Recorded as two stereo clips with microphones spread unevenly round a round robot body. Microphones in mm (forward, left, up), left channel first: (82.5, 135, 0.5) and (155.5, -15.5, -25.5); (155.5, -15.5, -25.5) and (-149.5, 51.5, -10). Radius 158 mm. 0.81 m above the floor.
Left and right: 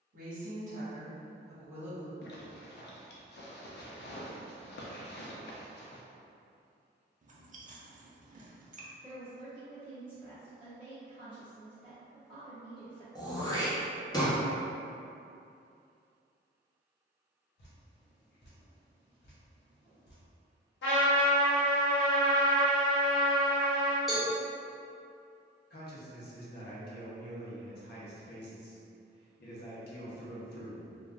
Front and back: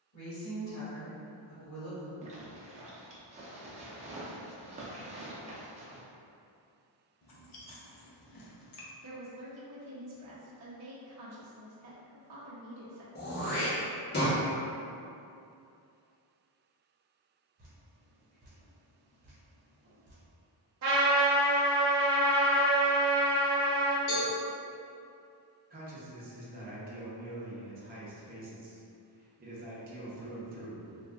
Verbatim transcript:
Racing Tucker of Willow Cooper. There was lurking within his breast a vague consciousness that her father needed such. Consciousness is not ideal merely in its highest phases. It is ideal through and through.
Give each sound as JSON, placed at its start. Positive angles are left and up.
{"t": 0.1, "sound": "a woman speaking", "azimuth_deg": -55, "distance_m": 1.3}
{"t": 2.2, "sound": "a zipper", "azimuth_deg": 100, "distance_m": 0.5}
{"t": 7.2, "sound": "chewing", "azimuth_deg": -15, "distance_m": 0.7}
{"t": 9.0, "sound": "a woman speaking", "azimuth_deg": -170, "distance_m": 0.7}
{"t": 13.2, "sound": "throat clearing", "azimuth_deg": 45, "distance_m": 1.0}
{"t": 17.6, "sound": "dripping", "azimuth_deg": 100, "distance_m": 1.3}
{"t": 20.8, "sound": "a trumpet", "azimuth_deg": 135, "distance_m": 0.8}
{"t": 24.1, "sound": "a cowbell", "azimuth_deg": 25, "distance_m": 1.2}
{"t": 25.7, "sound": "a man speaking", "azimuth_deg": 105, "distance_m": 0.7}